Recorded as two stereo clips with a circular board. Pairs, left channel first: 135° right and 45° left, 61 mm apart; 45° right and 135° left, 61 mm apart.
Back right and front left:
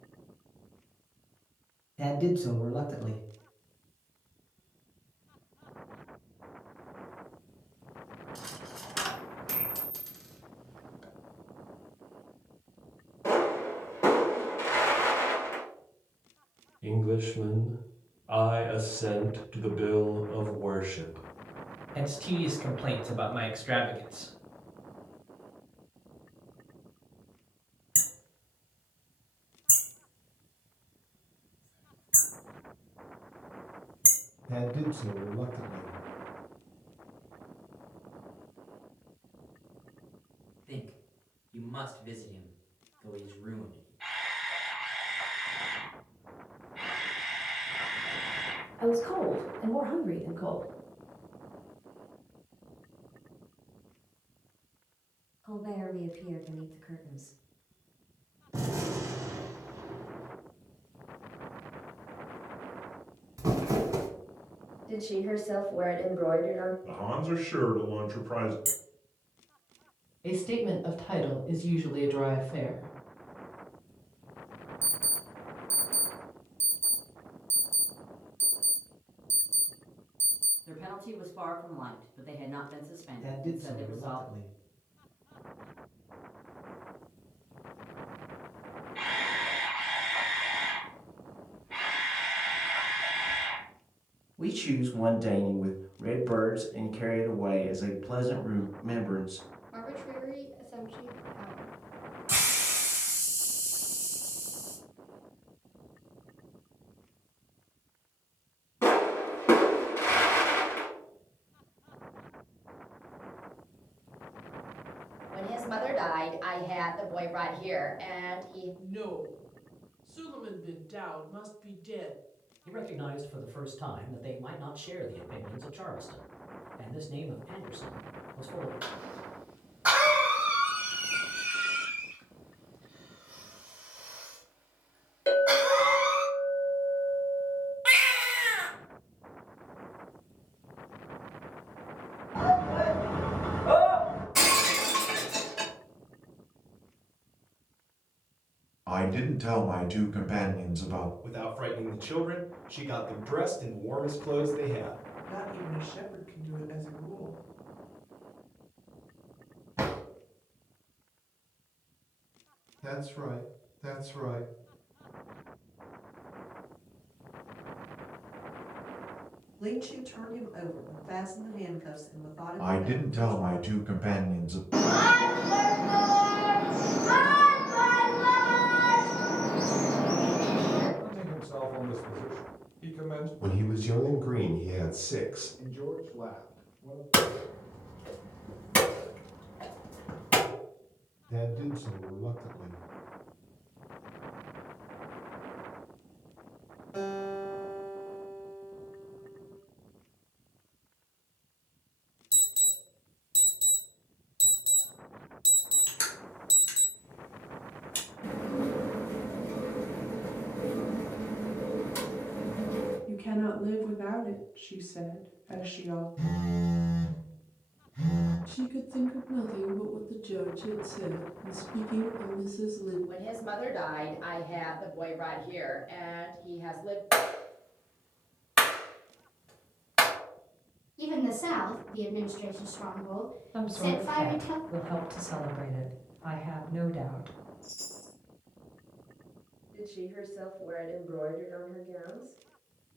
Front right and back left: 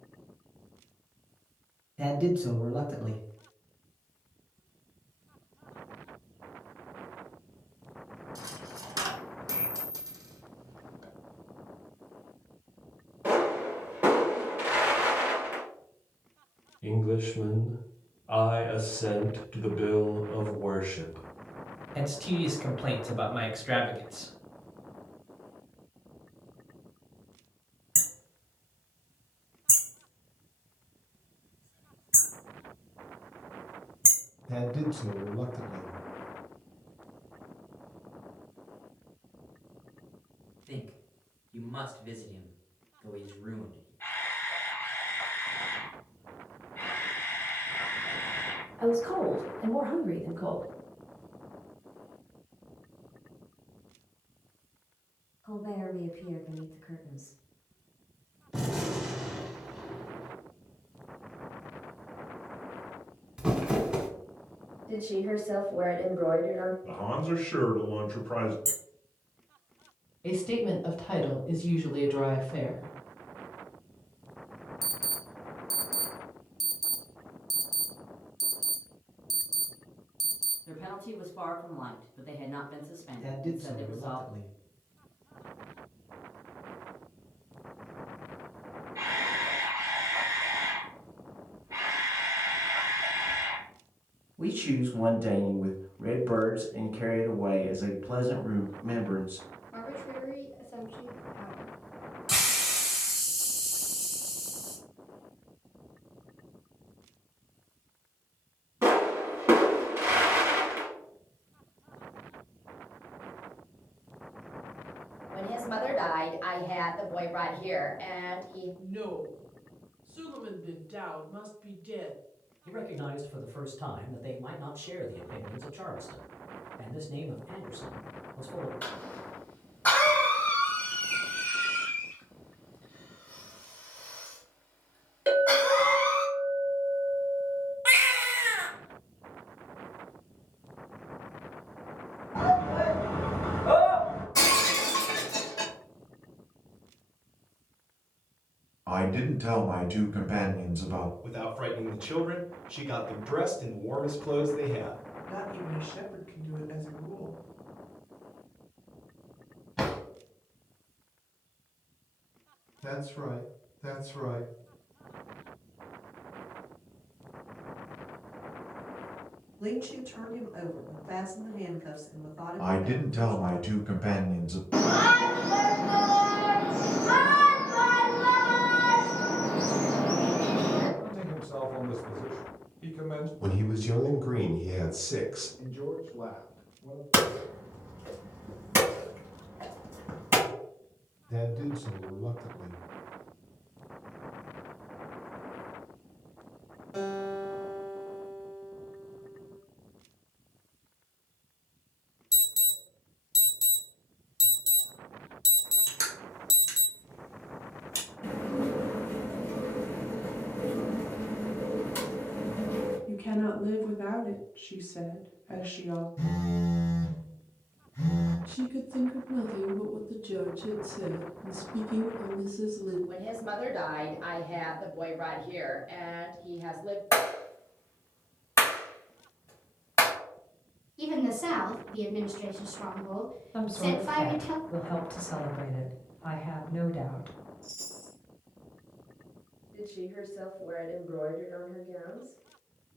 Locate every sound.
2.0 s a man speaking: straight behind, 1.3 m
8.3 s a dropped coin: 140° left, 0.7 m
13.2 s a pop: 165° right, 2 m
16.8 s a man speaking: 5° left, 1.2 m
21.9 s a man speaking: 70° left, 1.0 m
27.9 s hammering: 100° left, 1.9 m
34.5 s a man speaking: 50° left, 1.1 m
40.7 s a man speaking: 175° right, 2 m
44.0 s a camera shutter: 45° right, 0.7 m
48.8 s a woman speaking: straight behind, 1.8 m
55.4 s a woman speaking: 40° right, 1.4 m
58.5 s a gunshot: 55° left, 0.8 m
63.4 s crumpling: 60° left, 0.6 m
64.9 s a woman speaking: 130° left, 1.5 m
66.8 s a man speaking: 60° right, 0.9 m
68.7 s hammering: 130° left, 1.1 m
70.2 s a woman speaking: 95° right, 1.4 m
74.8 s an alarm: 125° right, 0.8 m
80.7 s a woman speaking: straight ahead, 1.4 m
83.2 s a man speaking: 125° right, 1.9 m
89.0 s a camera shutter: 145° left, 0.9 m
94.4 s a man speaking: 135° left, 1.1 m
99.7 s a woman speaking: 35° right, 1.1 m
102.3 s a hiss: 55° left, 1.1 m
108.8 s a pop: straight behind, 2 m
115.3 s a woman speaking: 25° right, 1.0 m
118.8 s a woman speaking: 120° left, 0.9 m
122.7 s a man speaking: 105° left, 1.4 m
128.8 s a cough: 5° right, 1.1 m
135.3 s a clink: 170° right, 2 m
137.8 s a baby crying: 105° left, 0.6 m
142.3 s a shout: 85° right, 1.8 m
144.3 s breaking glass: 40° right, 0.9 m
148.9 s a man speaking: 120° left, 1.2 m
151.2 s a man speaking: 80° left, 1.0 m
155.3 s a woman speaking: 95° right, 1.5 m
159.8 s a drawer: 45° left, 1.0 m
162.8 s a man speaking: 40° right, 2.0 m
169.6 s a woman speaking: 130° left, 1.9 m
172.6 s a man speaking: 15° left, 1.3 m
174.7 s a shout: 85° right, 1.7 m
181.0 s a man speaking: 95° right, 1.0 m
183.4 s a man speaking: 125° right, 1.3 m
185.6 s a man speaking: 90° right, 2 m
187.1 s hammering: 170° left, 2 m
191.3 s a man speaking: 140° right, 2 m
196.9 s a guitar: 145° right, 1.4 m
202.3 s an alarm: 70° left, 1.4 m
205.9 s crushing: 170° left, 1.2 m
208.2 s dishes clattering: 95° right, 2 m
213.1 s a woman speaking: 85° right, 1.4 m
216.2 s a phone buzzing: 75° right, 1.9 m
218.5 s a woman speaking: straight behind, 1.4 m
223.1 s a woman speaking: 170° right, 1.3 m
227.1 s a clap: 65° right, 1.8 m
231.0 s a woman speaking: 145° right, 1.9 m
233.5 s a woman speaking: 5° right, 0.9 m
237.6 s a chime: 175° right, 1.8 m
239.7 s a woman speaking: 5° right, 1.7 m